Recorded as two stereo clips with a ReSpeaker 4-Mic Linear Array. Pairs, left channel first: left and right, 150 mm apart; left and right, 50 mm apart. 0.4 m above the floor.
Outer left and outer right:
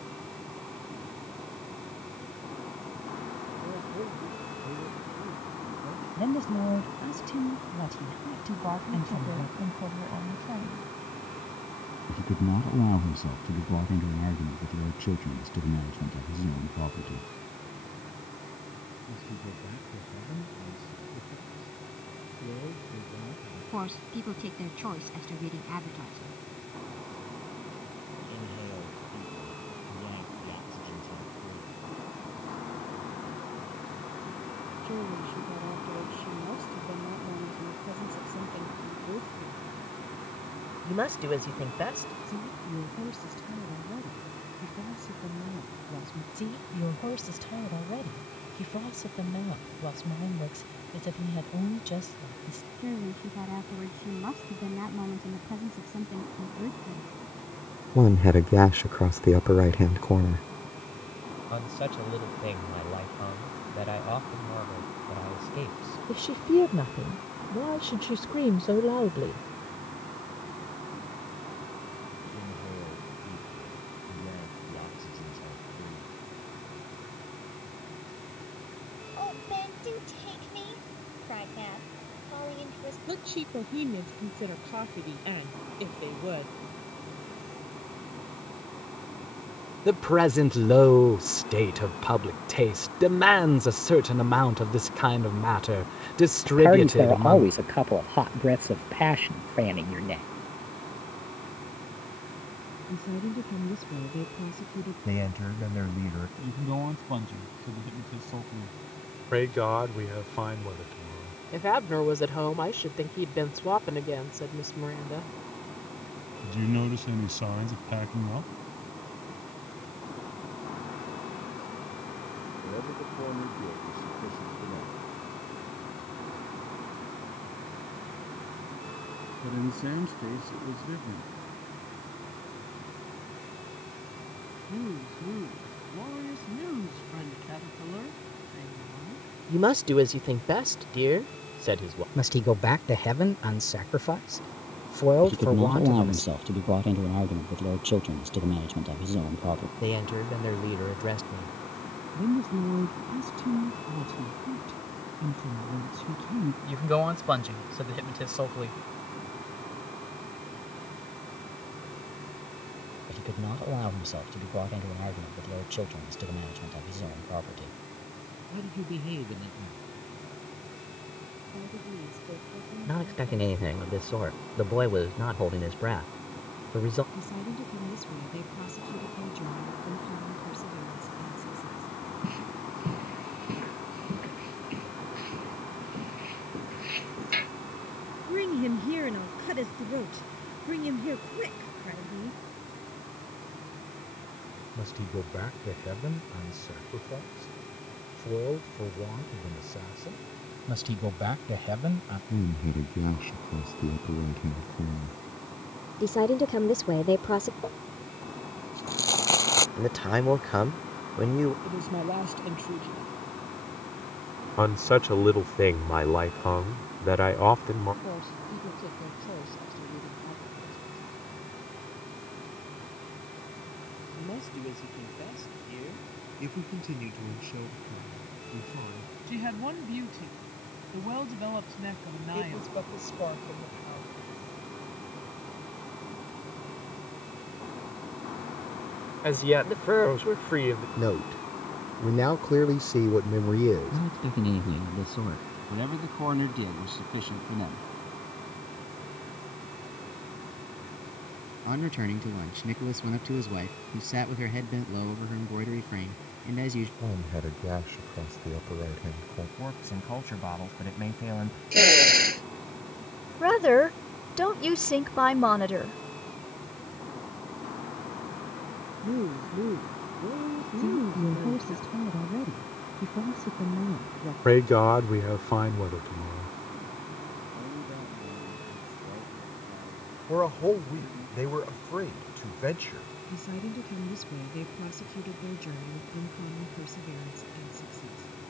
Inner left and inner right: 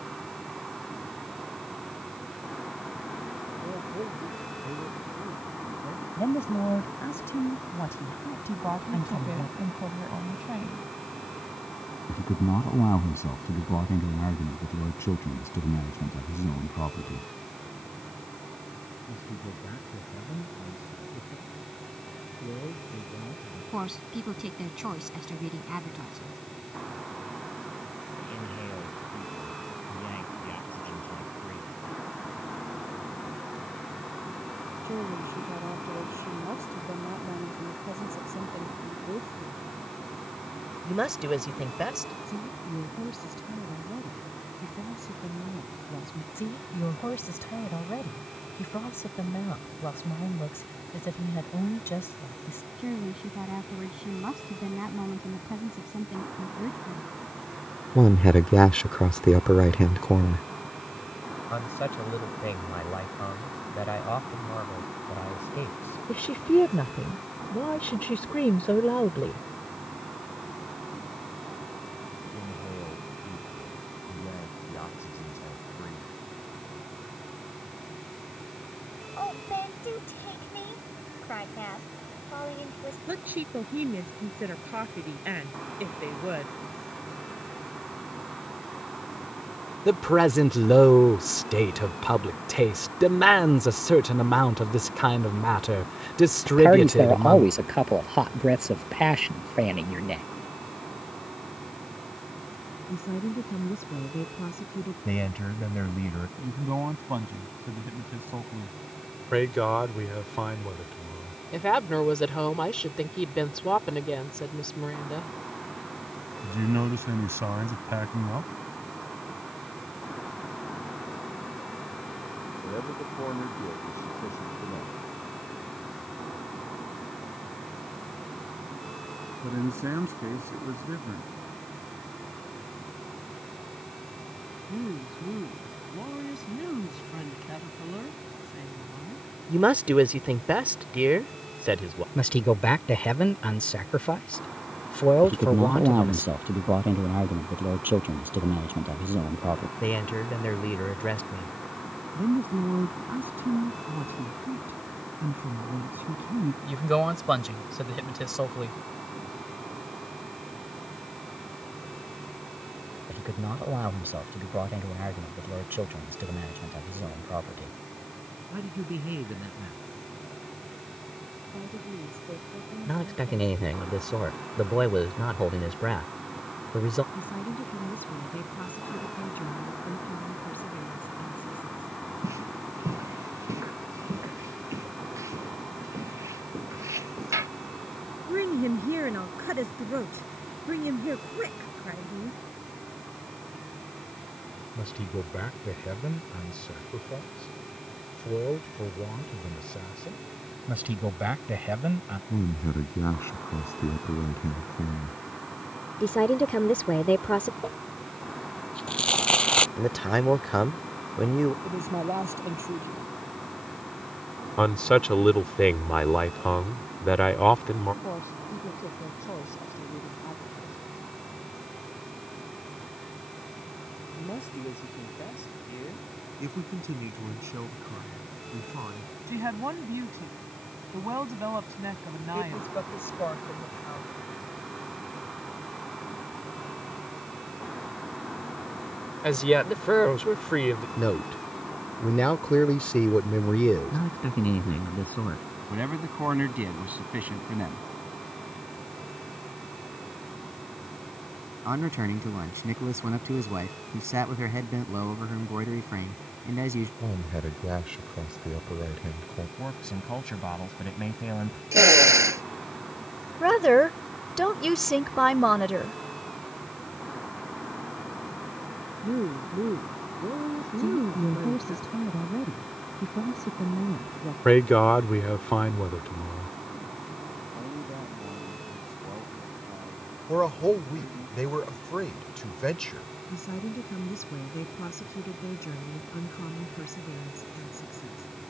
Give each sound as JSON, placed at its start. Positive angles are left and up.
{"t": 3.6, "sound": "a man speaking", "side_deg": -65}
{"t": 6.2, "sound": "a woman speaking", "side_deg": 65}
{"t": 8.5, "sound": "a woman speaking", "side_deg": -25}
{"t": 12.1, "sound": "a man speaking", "side_deg": 70}
{"t": 19.1, "sound": "a man speaking", "side_deg": 80}
{"t": 23.7, "sound": "a woman speaking", "side_deg": -10}
{"t": 28.2, "sound": "a man speaking", "side_deg": 35}
{"t": 34.8, "sound": "a woman speaking", "side_deg": -65}
{"t": 40.9, "sound": "a man speaking", "side_deg": -10}
{"t": 42.3, "sound": "a woman speaking", "side_deg": -5}
{"t": 46.4, "sound": "a woman speaking", "side_deg": 55}
{"t": 52.8, "sound": "a woman speaking", "side_deg": -15}
{"t": 58.0, "sound": "a man speaking", "side_deg": 15}
{"t": 61.5, "sound": "a man speaking", "side_deg": 55}
{"t": 66.1, "sound": "a woman speaking", "side_deg": 35}
{"t": 72.2, "sound": "a man speaking", "side_deg": 60}
{"t": 79.1, "sound": "a woman speaking", "side_deg": 50}
{"t": 83.1, "sound": "a woman speaking", "side_deg": -35}
{"t": 89.8, "sound": "a man speaking", "side_deg": -5}
{"t": 96.5, "sound": "a man speaking", "side_deg": -10}
{"t": 102.9, "sound": "a woman speaking", "side_deg": 60}
{"t": 105.0, "sound": "a man speaking", "side_deg": 20}
{"t": 106.4, "sound": "a man speaking", "side_deg": -50}
{"t": 109.3, "sound": "a man speaking", "side_deg": -5}
{"t": 111.5, "sound": "a woman speaking", "side_deg": 15}
{"t": 116.4, "sound": "a man speaking", "side_deg": -60}
{"t": 122.6, "sound": "a man speaking", "side_deg": 70}
{"t": 129.4, "sound": "a man speaking", "side_deg": -65}
{"t": 134.7, "sound": "a woman speaking", "side_deg": -10}
{"t": 139.5, "sound": "a man speaking", "side_deg": -30}
{"t": 142.2, "sound": "a man speaking", "side_deg": 25}
{"t": 145.2, "sound": "a man speaking", "side_deg": -40}
{"t": 149.8, "sound": "a man speaking", "side_deg": 35}
{"t": 152.2, "sound": "a woman speaking", "side_deg": -45}
{"t": 156.6, "sound": "a man speaking", "side_deg": -10}
{"t": 163.1, "sound": "a man speaking", "side_deg": -45}
{"t": 168.5, "sound": "a man speaking", "side_deg": -45}
{"t": 171.5, "sound": "a woman speaking", "side_deg": -50}
{"t": 172.9, "sound": "a man speaking", "side_deg": 10}
{"t": 177.1, "sound": "a woman speaking", "side_deg": 40}
{"t": 182.2, "sound": "footsteps", "side_deg": -80}
{"t": 188.3, "sound": "a woman speaking", "side_deg": -60}
{"t": 194.8, "sound": "a man speaking", "side_deg": 20}
{"t": 200.7, "sound": "a man speaking", "side_deg": -35}
{"t": 202.3, "sound": "a man speaking", "side_deg": 65}
{"t": 206.0, "sound": "a woman speaking", "side_deg": 30}
{"t": 207.6, "sound": "crumpling", "side_deg": 20}
{"t": 209.8, "sound": "a man speaking", "side_deg": 0}
{"t": 211.6, "sound": "a man speaking", "side_deg": -65}
{"t": 214.6, "sound": "a man speaking", "side_deg": 20}
{"t": 218.0, "sound": "a woman speaking", "side_deg": 70}
{"t": 224.1, "sound": "a man speaking", "side_deg": 55}
{"t": 226.4, "sound": "a man speaking", "side_deg": -70}
{"t": 229.3, "sound": "a woman speaking", "side_deg": -70}
{"t": 232.3, "sound": "a woman speaking", "side_deg": 55}
{"t": 239.2, "sound": "a woman speaking", "side_deg": 15}
{"t": 241.0, "sound": "a man speaking", "side_deg": 25}
{"t": 243.9, "sound": "a man speaking", "side_deg": 35}
{"t": 245.7, "sound": "a man speaking", "side_deg": -35}
{"t": 251.7, "sound": "a man speaking", "side_deg": -70}
{"t": 257.0, "sound": "a man speaking", "side_deg": -20}
{"t": 259.6, "sound": "a man speaking", "side_deg": 15}
{"t": 261.7, "sound": "a drill", "side_deg": -80}
{"t": 263.4, "sound": "a woman speaking", "side_deg": 5}
{"t": 269.0, "sound": "a woman speaking", "side_deg": -75}
{"t": 270.8, "sound": "a woman speaking", "side_deg": 5}
{"t": 274.4, "sound": "a man speaking", "side_deg": 25}
{"t": 277.5, "sound": "a man speaking", "side_deg": -80}
{"t": 280.3, "sound": "a man speaking", "side_deg": 15}
{"t": 283.3, "sound": "a woman speaking", "side_deg": 75}